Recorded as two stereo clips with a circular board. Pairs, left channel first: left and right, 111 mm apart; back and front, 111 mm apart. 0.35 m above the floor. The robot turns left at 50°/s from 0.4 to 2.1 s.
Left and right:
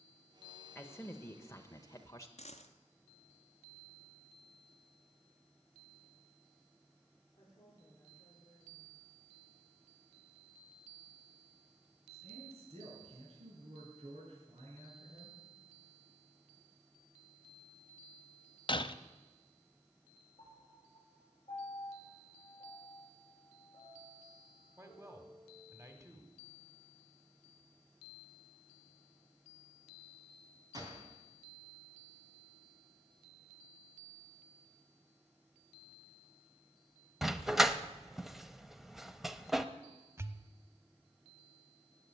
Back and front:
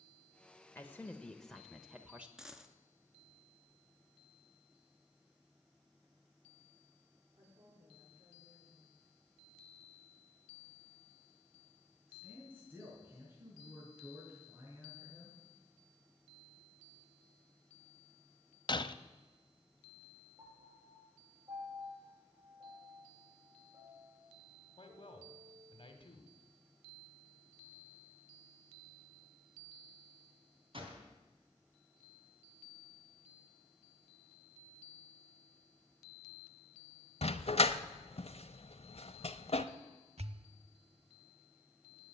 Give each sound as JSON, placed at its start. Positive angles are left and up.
{"t": 0.8, "sound": "a man speaking", "azimuth_deg": 135, "distance_m": 0.8}
{"t": 2.4, "sound": "a dropped coin", "azimuth_deg": 85, "distance_m": 1.0}
{"t": 7.3, "sound": "a woman speaking", "azimuth_deg": 40, "distance_m": 7.5}
{"t": 12.1, "sound": "a man speaking", "azimuth_deg": -75, "distance_m": 5.0}
{"t": 18.7, "sound": "breaking glass", "azimuth_deg": 135, "distance_m": 0.6}
{"t": 20.4, "sound": "a piano", "azimuth_deg": 45, "distance_m": 8.5}
{"t": 24.8, "sound": "a man speaking", "azimuth_deg": -150, "distance_m": 2.0}
{"t": 30.7, "sound": "a gunshot", "azimuth_deg": -35, "distance_m": 3.0}
{"t": 37.2, "sound": "a dog barking", "azimuth_deg": -175, "distance_m": 0.7}
{"t": 40.2, "sound": "a pop", "azimuth_deg": -25, "distance_m": 0.7}